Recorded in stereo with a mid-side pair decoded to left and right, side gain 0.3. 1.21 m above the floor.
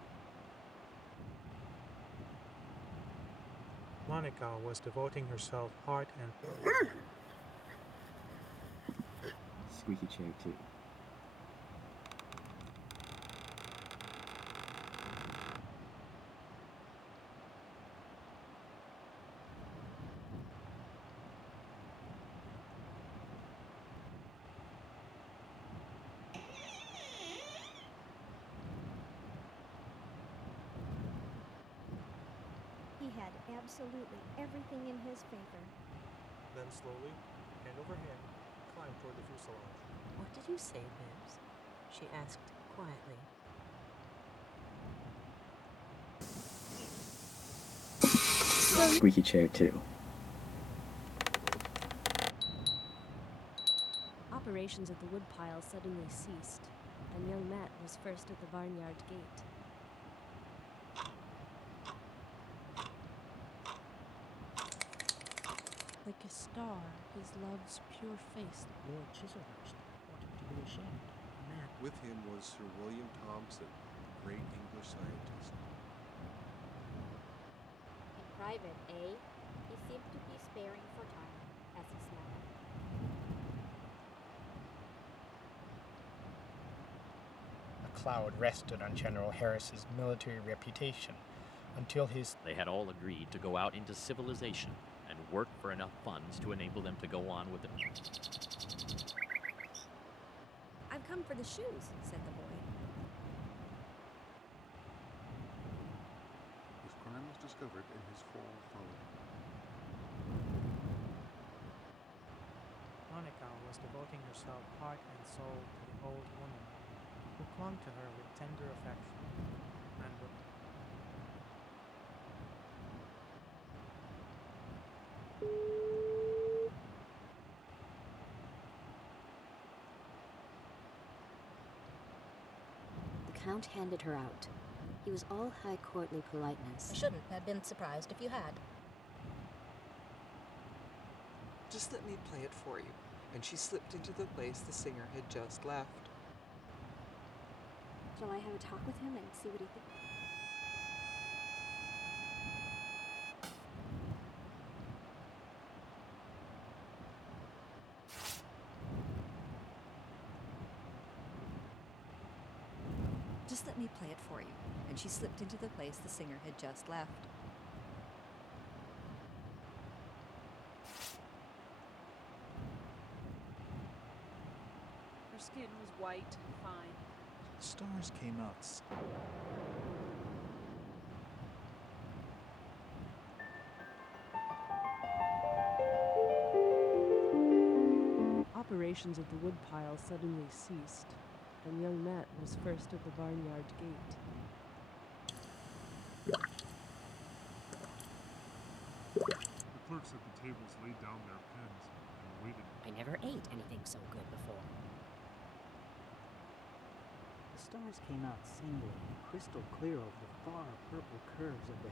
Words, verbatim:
Monica was devoting herself heart and squeaky chair too. He had absolutely everything in his favor. Then slowly, hand over hand, climbed toward the fuselage. What did you say, Bibbs? She asked quietly. Squeaky chair too. Operations at the woodpile suddenly ceased, and young Matt was first at the barnyard gate. Like a star, his love's pure face. Lord Chislehurst wanted to be ashamed. Matt. With him was Sir William Thomson, the great English scientist. In private, eh? He seemed to be sparing for time, as he smiled. A cloud rested on General Harris's military reputation until his... They had all agreed to go out into civilization and work for enough funds to enable them to go on with it. I've come for the shoes, said the boy. His crime was discovered and his fall followed. Monica was devoting herself heart and soul to the old woman, who clung to her with tender affection and with The Count handed her out. He was all high courtly politeness. I shouldn't have been surprised if you had. Just let me play it for you. And she slipped into the place the singer had just left. Shall I have a talk with him and see what he thinks? Just let me play it for you. And she slipped into the place the singer had just left. Her skin was white and fine. Stars came out. Operations at the woodpile suddenly ceased, and young Matt was first at the barnyard gate. The clerks at the tables laid down their pens and waited. I never ate anything so good before. The stars came out singly, crystal clear over the far purple curves of the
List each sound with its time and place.
4.1 s a man speaking: 30° right
6.4 s a dog barking: 20° right
8.8 s a squeak: 55° right
26.3 s a squeak: 45° right
33.0 s a woman speaking: 35° right
36.5 s a man speaking: 40° right
40.2 s a woman speaking: 45° right
46.2 s singing: 20° left
48.0 s a squeak: 50° left
52.4 s a bell: 50° left
54.3 s a woman speaking: 60° left
60.6 s ticking: 60° right
64.6 s a finger snap: 15° right
66.0 s a woman speaking: 20° left
68.8 s a man speaking: 25° left
71.8 s a man speaking: 55° right
78.2 s a woman speaking: 60° left
87.8 s a man speaking: 65° left
92.4 s a man speaking: 50° left
97.8 s a bird: 50° right
100.9 s a woman speaking: 5° left
106.8 s a man speaking: 20° left
113.1 s a man speaking: 10° right
125.4 s an alarm: 30° right
133.3 s a woman speaking: 10° left
136.9 s a woman speaking: 5° left
141.7 s a woman speaking: 45° left
148.2 s a woman speaking: 40° left
149.9 s a violin: 65° right
153.4 s a snare drum: 35° right
158.1 s tearing paper: 20° right
163.4 s a woman speaking: 10° left
170.8 s tearing paper: 55° left
175.3 s a woman speaking: 25° right
177.6 s a man speaking: 20° right
178.9 s an explosion: 25° right
183.4 s a piano: 55° left
188.5 s a woman speaking: 50° left
195.3 s a pop: 50° left
199.7 s a man speaking: 20° right
202.8 s a woman speaking: 50° right
207.5 s a man speaking: 55° left